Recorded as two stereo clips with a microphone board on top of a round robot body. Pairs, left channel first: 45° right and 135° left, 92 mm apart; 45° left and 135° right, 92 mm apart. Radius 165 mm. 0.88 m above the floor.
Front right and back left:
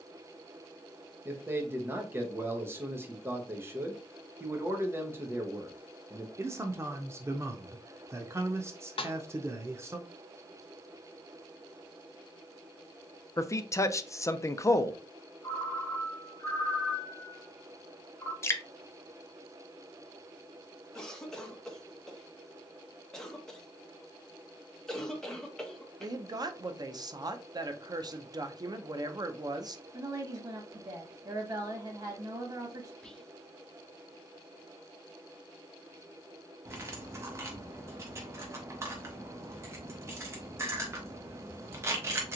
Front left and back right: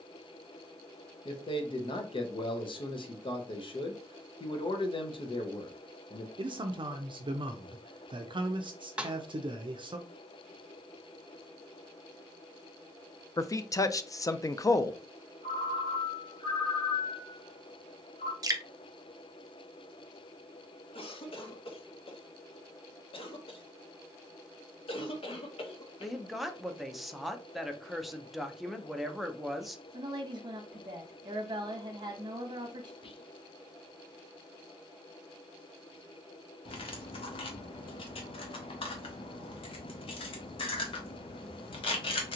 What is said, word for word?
If they did not get well as soon as he thought they should, he would order them to their work. And if It is sometimes bemoaned that economists have today some. Her feet touched something cold. They had got what they sought, that accursed document, whatever it was. When the ladies went up to bed, Arabella had had no other opportunity.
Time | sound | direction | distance
1.2 | a man speaking | 70° left | 0.9 m
6.4 | a man speaking | 165° right | 0.5 m
9.0 | a snare drum | 55° right | 0.6 m
13.4 | a man speaking | 5° left | 0.6 m
15.4 | a ringtone | 20° left | 1.0 m
18.4 | dripping | 100° right | 0.7 m
20.9 | a cough | 40° left | 1.1 m
26.0 | a woman speaking | 140° left | 0.7 m
29.9 | a woman speaking | 175° right | 1.0 m
33.0 | whispering | 40° left | 0.6 m
36.6 | cutlery clinking | 75° left | 0.5 m